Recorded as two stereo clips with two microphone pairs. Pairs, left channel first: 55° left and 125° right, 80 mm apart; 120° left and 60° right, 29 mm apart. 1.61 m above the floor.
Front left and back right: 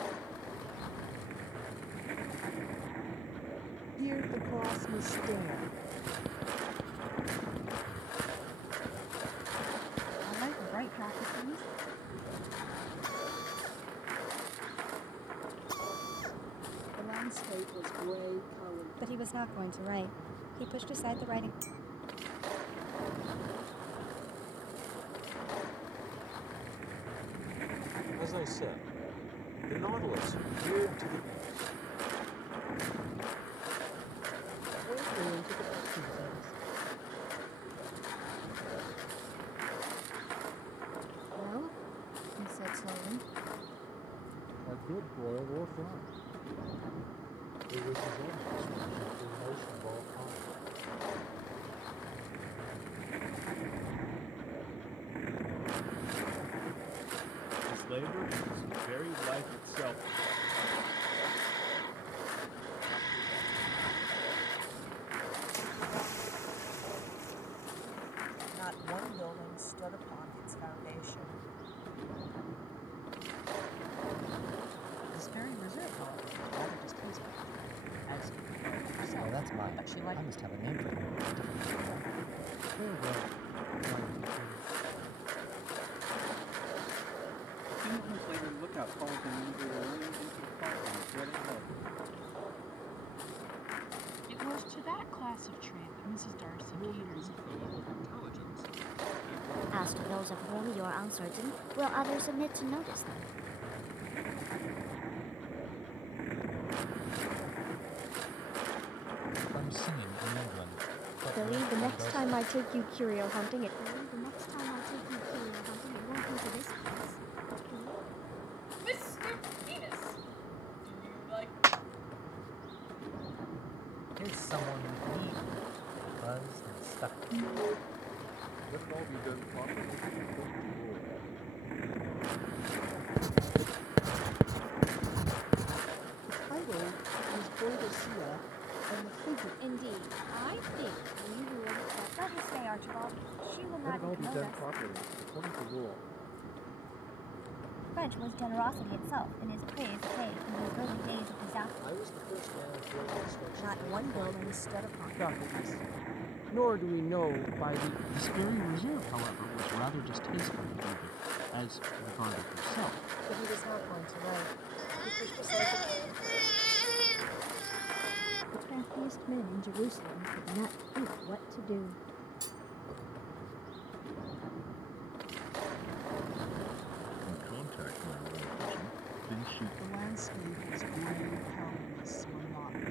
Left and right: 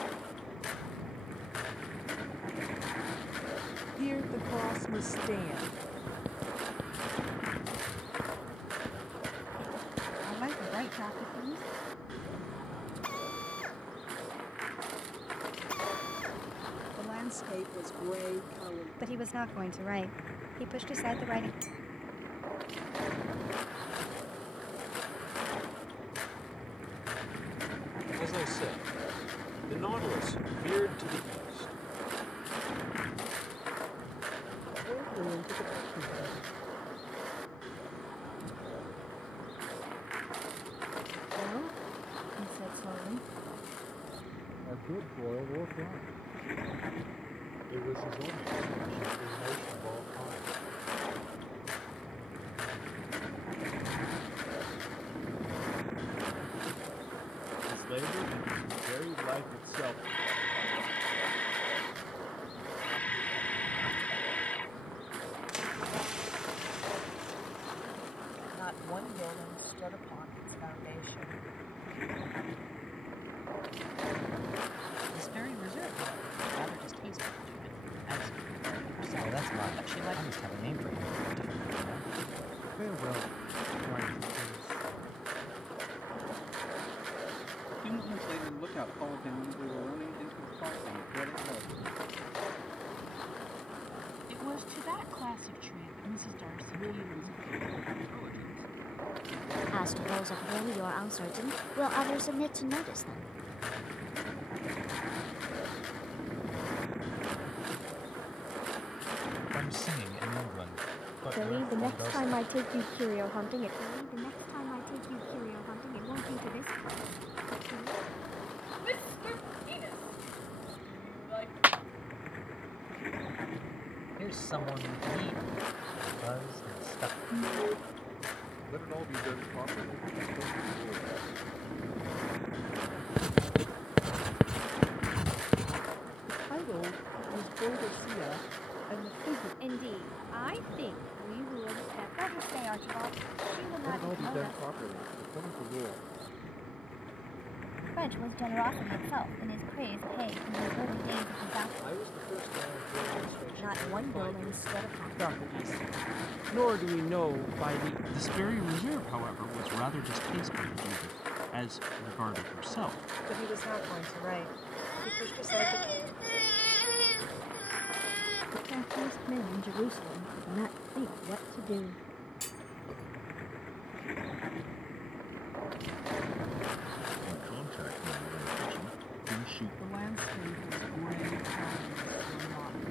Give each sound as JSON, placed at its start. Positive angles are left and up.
{"t": 4.0, "sound": "a woman speaking", "azimuth_deg": -165}
{"t": 6.1, "sound": "writing", "azimuth_deg": -35}
{"t": 10.3, "sound": "a woman speaking", "azimuth_deg": -5}
{"t": 13.0, "sound": "a drill", "azimuth_deg": 85}
{"t": 17.0, "sound": "a woman speaking", "azimuth_deg": -150}
{"t": 19.0, "sound": "a woman speaking", "azimuth_deg": -115}
{"t": 21.6, "sound": "a clink", "azimuth_deg": -100}
{"t": 28.2, "sound": "a man speaking", "azimuth_deg": -165}
{"t": 34.9, "sound": "a woman speaking", "azimuth_deg": -40}
{"t": 41.4, "sound": "a woman speaking", "azimuth_deg": -85}
{"t": 44.6, "sound": "a man speaking", "azimuth_deg": -40}
{"t": 47.7, "sound": "a man speaking", "azimuth_deg": -105}
{"t": 57.7, "sound": "a man speaking", "azimuth_deg": -55}
{"t": 60.0, "sound": "a camera shutter", "azimuth_deg": 90}
{"t": 65.5, "sound": "a splash", "azimuth_deg": 5}
{"t": 68.5, "sound": "a woman speaking", "azimuth_deg": 120}
{"t": 75.1, "sound": "a woman speaking", "azimuth_deg": 10}
{"t": 79.2, "sound": "a man speaking", "azimuth_deg": -155}
{"t": 82.8, "sound": "a man speaking", "azimuth_deg": -115}
{"t": 87.7, "sound": "a man speaking", "azimuth_deg": 175}
{"t": 94.3, "sound": "a woman speaking", "azimuth_deg": -20}
{"t": 96.7, "sound": "a man speaking", "azimuth_deg": -30}
{"t": 99.7, "sound": "a woman speaking", "azimuth_deg": 165}
{"t": 109.5, "sound": "a man speaking", "azimuth_deg": 45}
{"t": 111.4, "sound": "a woman speaking", "azimuth_deg": -45}
{"t": 113.8, "sound": "a woman speaking", "azimuth_deg": 105}
{"t": 118.8, "sound": "a shout", "azimuth_deg": 150}
{"t": 121.6, "sound": "a clap", "azimuth_deg": -70}
{"t": 124.2, "sound": "a man speaking", "azimuth_deg": 175}
{"t": 127.3, "sound": "an alarm", "azimuth_deg": -100}
{"t": 128.7, "sound": "a man speaking", "azimuth_deg": 80}
{"t": 133.2, "sound": "writing", "azimuth_deg": -115}
{"t": 136.3, "sound": "a woman speaking", "azimuth_deg": 100}
{"t": 139.6, "sound": "a woman speaking", "azimuth_deg": -100}
{"t": 142.2, "sound": "a woman speaking", "azimuth_deg": -55}
{"t": 143.8, "sound": "a man speaking", "azimuth_deg": 5}
{"t": 148.0, "sound": "a woman speaking", "azimuth_deg": 120}
{"t": 151.8, "sound": "a man speaking", "azimuth_deg": 90}
{"t": 153.6, "sound": "a woman speaking", "azimuth_deg": -65}
{"t": 155.2, "sound": "a man speaking", "azimuth_deg": 30}
{"t": 158.1, "sound": "a woman speaking", "azimuth_deg": 40}
{"t": 163.3, "sound": "a woman speaking", "azimuth_deg": 70}
{"t": 164.8, "sound": "a baby crying", "azimuth_deg": 135}
{"t": 168.5, "sound": "a woman speaking", "azimuth_deg": 100}
{"t": 172.4, "sound": "a clunk", "azimuth_deg": -155}
{"t": 177.3, "sound": "a man speaking", "azimuth_deg": -10}
{"t": 179.8, "sound": "a woman speaking", "azimuth_deg": 105}